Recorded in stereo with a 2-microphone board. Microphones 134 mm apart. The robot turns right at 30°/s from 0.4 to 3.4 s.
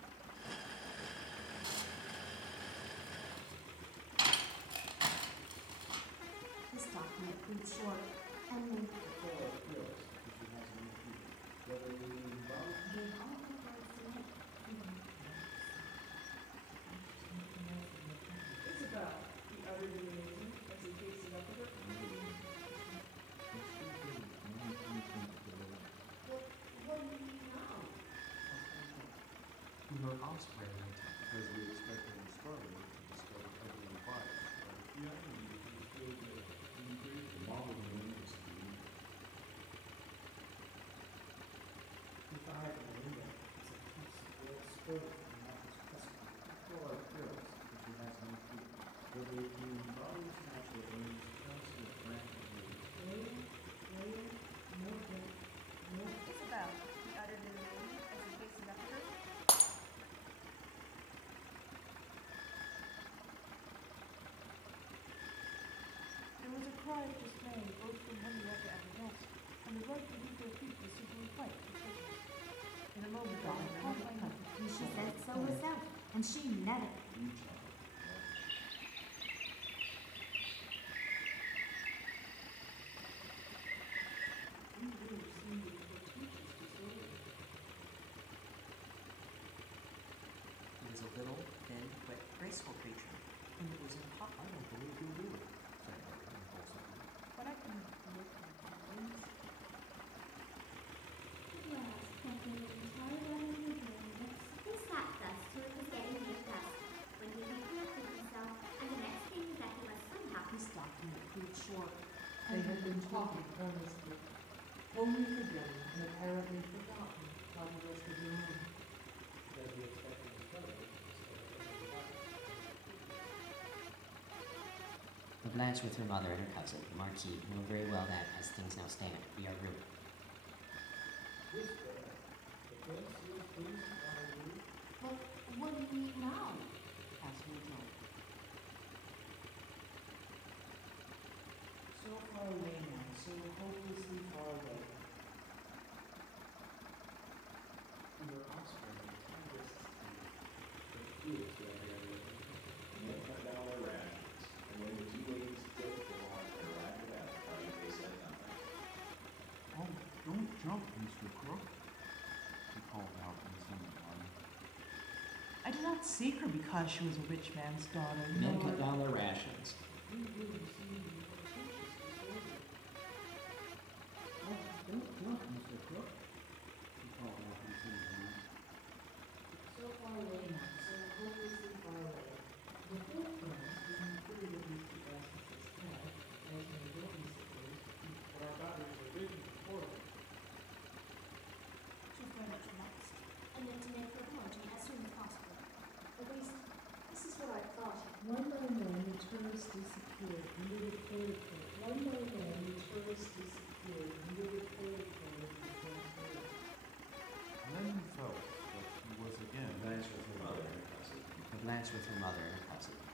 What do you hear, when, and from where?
1.6 s dishes clattering: 35° right (ahead or behind), 1.0 m; by 6.1 s 40° right (ahead or behind), 1.0 m
6.7 s a woman speaking: 20° right (ahead or behind), 1.8 m
9.0 s a man speaking: 40° right (ahead or behind), 5 m
12.8 s a woman speaking: 15° right (ahead or behind), 3 m
18.6 s a woman speaking: 5° left (ahead or behind), 3 m
21.8 s a man speaking: centre (ahead or behind), 2.5 m
26.3 s a woman speaking: 60° right (ahead or behind), 4 m
29.9 s a man speaking: 25° left (ahead or behind), 1.6 m
31.2 s a man speaking: 25° right (ahead or behind), 1.1 m
34.9 s a man speaking: 15° right (ahead or behind), 3.5 m
37.3 s a man speaking: 50° right (ahead or behind), 3 m
42.3 s a man speaking: 60° right (ahead or behind), 3 m
46.5 s a man speaking: 20° right (ahead or behind), 3 m
52.9 s a woman speaking: 40° right (ahead or behind), 5 m
56.3 s a woman speaking: 10° right (ahead or behind), 1.1 m
59.5 s breaking glass: 45° left (ahead or behind), 0.8 m
66.4 s a woman speaking: 10° left (ahead or behind), 1.0 m
73.3 s a woman speaking: 20° left (ahead or behind), 1.1 m
74.7 s a woman speaking: 25° left (ahead or behind), 1.3 m
77.0 s a man speaking: 70° right (ahead or behind), 3.5 m
78.3 s a bird: 10° left (ahead or behind), 0.9 m
84.6 s a woman speaking: 50° left (ahead or behind), 2.5 m
90.8 s a man speaking: 20° right (ahead or behind), 1.0 m
94.4 s a man speaking: 15° left (ahead or behind), 1.2 m
97.4 s a woman speaking: 10° left (ahead or behind), 1.2 m
101.5 s a woman speaking: 40° left (ahead or behind), 2 m
104.7 s a woman speaking: 15° left (ahead or behind), 3 m
110.5 s a woman speaking: 30° left (ahead or behind), 1.2 m
112.5 s a woman speaking: 25° right (ahead or behind), 3.5 m
119.5 s a man speaking: 40° right (ahead or behind), 4.5 m
125.4 s a man speaking: 30° left (ahead or behind), 1.1 m
131.5 s a man speaking: 40° right (ahead or behind), 7 m
135.0 s a woman speaking: 30° left (ahead or behind), 1.6 m
141.9 s a woman speaking: 15° right (ahead or behind), 5 m
148.2 s a man speaking: 35° right (ahead or behind), 3.5 m
152.9 s a man speaking: 35° right (ahead or behind), 7.5 m
159.7 s a man speaking: 5° left (ahead or behind), 1.1 m
165.6 s a woman speaking: 5° right (ahead or behind), 1.0 m
168.3 s a man speaking: 40° left (ahead or behind), 1.3 m
169.9 s a woman speaking: 5° right (ahead or behind), 4.5 m
174.4 s a man speaking: 60° right (ahead or behind), 2.5 m
179.7 s a woman speaking: centre (ahead or behind), 6.5 m
182.8 s a woman speaking: centre (ahead or behind), 7.5 m
188.3 s a man speaking: 10° left (ahead or behind), 5 m
192.1 s a woman speaking: 50° left (ahead or behind), 1.7 m
196.2 s a woman speaking: 5° left (ahead or behind), 5 m
198.2 s a woman speaking: 35° left (ahead or behind), 2.5 m
201.7 s a woman speaking: 20° right (ahead or behind), 5.5 m
207.6 s a man speaking: 20° left (ahead or behind), 1.0 m
209.7 s a man speaking: centre (ahead or behind), 7 m
211.5 s a man speaking: 25° left (ahead or behind), 1.1 m